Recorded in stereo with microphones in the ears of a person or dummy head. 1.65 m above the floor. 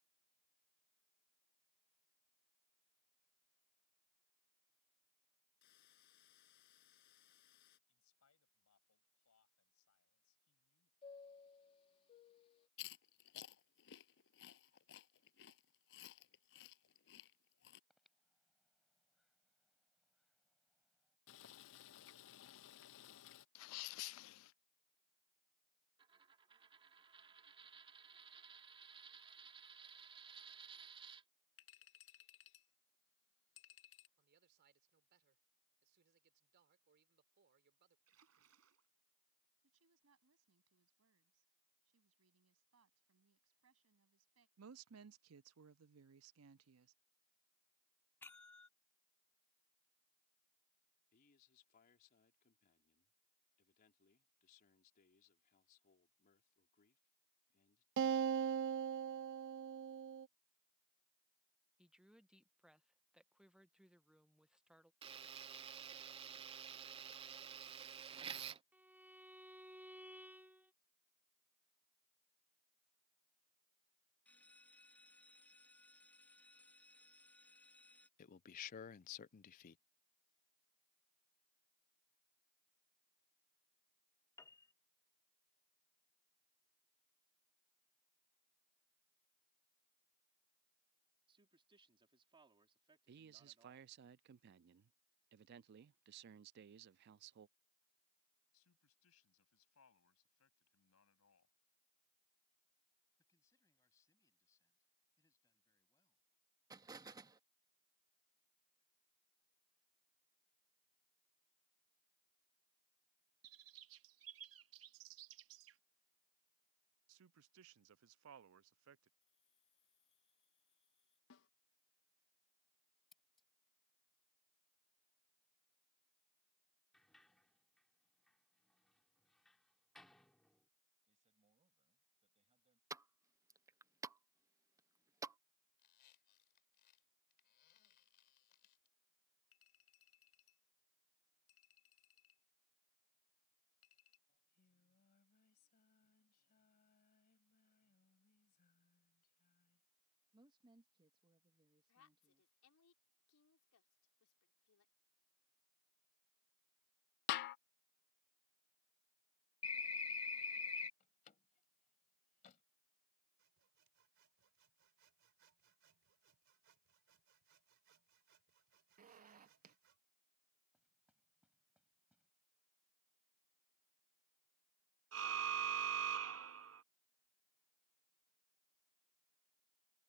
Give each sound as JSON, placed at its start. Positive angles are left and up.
{"t": 5.6, "sound": "a hiss", "side_deg": 60}
{"t": 7.9, "sound": "a man speaking", "side_deg": 85}
{"t": 11.0, "sound": "a chime", "side_deg": 30}
{"t": 12.8, "sound": "chewing", "side_deg": 60}
{"t": 17.9, "sound": "breathing", "side_deg": 5}
{"t": 21.3, "sound": "boiling", "side_deg": 65}
{"t": 23.6, "sound": "a sneeze", "side_deg": 85}
{"t": 26.0, "sound": "a dropped coin", "side_deg": -30}
{"t": 31.6, "sound": "a clink", "side_deg": 60}
{"t": 34.2, "sound": "a man speaking", "side_deg": -60}
{"t": 38.1, "sound": "a splash", "side_deg": -85}
{"t": 39.6, "sound": "a woman speaking", "side_deg": -80}
{"t": 44.6, "sound": "a woman speaking", "side_deg": -85}
{"t": 48.2, "sound": "a bell", "side_deg": 15}
{"t": 51.1, "sound": "a man speaking", "side_deg": 45}
{"t": 58.0, "sound": "a guitar", "side_deg": -70}
{"t": 61.8, "sound": "a woman speaking", "side_deg": 0}
{"t": 65.0, "sound": "a buzzer", "side_deg": -30}
{"t": 68.7, "sound": "a violin", "side_deg": -10}
{"t": 74.2, "sound": "a bell", "side_deg": 10}
{"t": 78.2, "sound": "a man speaking", "side_deg": 45}
{"t": 84.4, "sound": "a piano", "side_deg": 15}
{"t": 91.3, "sound": "a man speaking", "side_deg": -30}
{"t": 93.1, "sound": "a man speaking", "side_deg": -60}
{"t": 98.5, "sound": "a man speaking", "side_deg": 80}
{"t": 103.2, "sound": "a man speaking", "side_deg": 15}
{"t": 106.7, "sound": "an explosion", "side_deg": -25}
{"t": 113.4, "sound": "a bird", "side_deg": -70}
{"t": 117.1, "sound": "a man speaking", "side_deg": -70}
{"t": 119.2, "sound": "keys jangling", "side_deg": 30}
{"t": 121.3, "sound": "a snare drum", "side_deg": 70}
{"t": 123.1, "sound": "scissors", "side_deg": 0}
{"t": 126.9, "sound": "a sliding door", "side_deg": 5}
{"t": 131.1, "sound": "a man speaking", "side_deg": -30}
{"t": 132.9, "sound": "a pop", "side_deg": -20}
{"t": 135.8, "sound": "a squeak", "side_deg": 50}
{"t": 139.5, "sound": "a clink", "side_deg": 75}
{"t": 144.3, "sound": "singing", "side_deg": 50}
{"t": 150.3, "sound": "a woman speaking", "side_deg": -25}
{"t": 151.9, "sound": "a woman speaking", "side_deg": 85}
{"t": 157.3, "sound": "a snare drum", "side_deg": 60}
{"t": 159.6, "sound": "an alarm", "side_deg": 30}
{"t": 161.0, "sound": "a door slam", "side_deg": 40}
{"t": 163.4, "sound": "sawing", "side_deg": -60}
{"t": 169.0, "sound": "a zipper", "side_deg": -40}
{"t": 170.7, "sound": "knocking", "side_deg": -5}
{"t": 175.1, "sound": "a car horn", "side_deg": -85}